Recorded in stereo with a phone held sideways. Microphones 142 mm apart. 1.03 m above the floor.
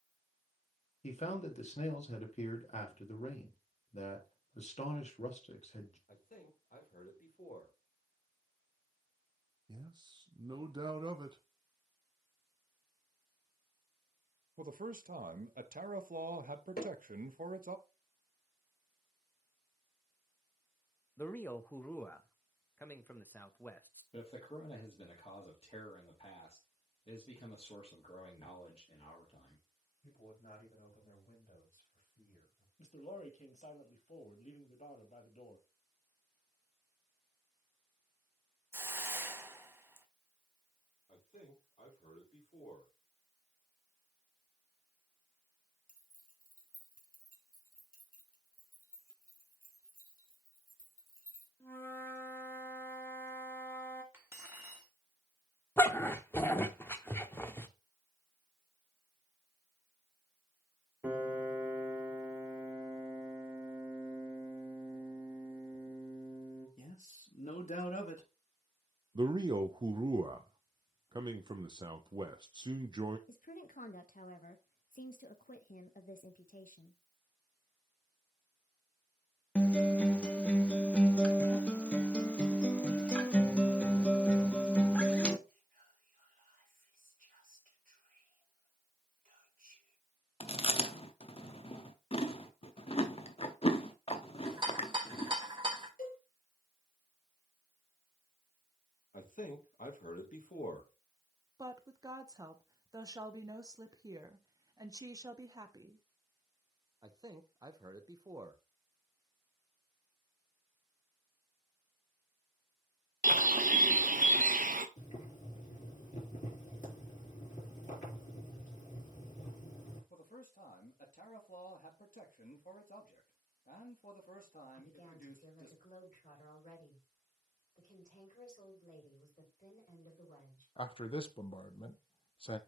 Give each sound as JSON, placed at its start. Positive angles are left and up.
{"t": 1.0, "sound": "a man speaking", "side_deg": 50, "distance_m": 1.7}
{"t": 6.1, "sound": "a man speaking", "side_deg": 70, "distance_m": 2.0}
{"t": 9.7, "sound": "a man speaking", "side_deg": -30, "distance_m": 0.6}
{"t": 14.6, "sound": "a man speaking", "side_deg": -75, "distance_m": 0.7}
{"t": 16.8, "sound": "hammering", "side_deg": 80, "distance_m": 2.5}
{"t": 21.2, "sound": "a man speaking", "side_deg": 10, "distance_m": 0.7}
{"t": 24.1, "sound": "a man speaking", "side_deg": 40, "distance_m": 1.8}
{"t": 30.0, "sound": "a man speaking", "side_deg": 75, "distance_m": 4.5}
{"t": 32.8, "sound": "a man speaking", "side_deg": 55, "distance_m": 1.6}
{"t": 38.7, "sound": "a hiss", "side_deg": -15, "distance_m": 0.7}
{"t": 41.1, "sound": "a man speaking", "side_deg": 55, "distance_m": 3.5}
{"t": 45.9, "sound": "keys jangling", "side_deg": 80, "distance_m": 2.0}
{"t": 51.6, "sound": "a flute", "side_deg": 15, "distance_m": 1.1}
{"t": 54.1, "sound": "cutlery clinking", "side_deg": -15, "distance_m": 1.2}
{"t": 55.8, "sound": "a dog barking", "side_deg": 15, "distance_m": 0.6}
{"t": 61.0, "sound": "a piano", "side_deg": -10, "distance_m": 1.3}
{"t": 66.8, "sound": "a man speaking", "side_deg": 65, "distance_m": 1.2}
{"t": 69.2, "sound": "a man speaking", "side_deg": -30, "distance_m": 0.5}
{"t": 73.3, "sound": "a woman speaking", "side_deg": 70, "distance_m": 0.7}
{"t": 79.5, "sound": "a guitar", "side_deg": 10, "distance_m": 0.7}
{"t": 85.5, "sound": "whispering", "side_deg": -70, "distance_m": 2.5}
{"t": 90.4, "sound": "chewing", "side_deg": 45, "distance_m": 0.7}
{"t": 94.5, "sound": "a rattle", "side_deg": -35, "distance_m": 1.5}
{"t": 96.0, "sound": "a cowbell", "side_deg": 75, "distance_m": 4.0}
{"t": 99.1, "sound": "a man speaking", "side_deg": 65, "distance_m": 1.7}
{"t": 101.6, "sound": "a woman speaking", "side_deg": -25, "distance_m": 0.8}
{"t": 107.0, "sound": "a man speaking", "side_deg": -25, "distance_m": 0.8}
{"t": 113.2, "sound": "a bird", "side_deg": -70, "distance_m": 0.7}
{"t": 115.0, "sound": "boiling", "side_deg": 55, "distance_m": 4.5}
{"t": 120.1, "sound": "a man speaking", "side_deg": 75, "distance_m": 1.7}
{"t": 124.7, "sound": "a woman speaking", "side_deg": 65, "distance_m": 4.5}
{"t": 130.8, "sound": "a man speaking", "side_deg": 40, "distance_m": 0.7}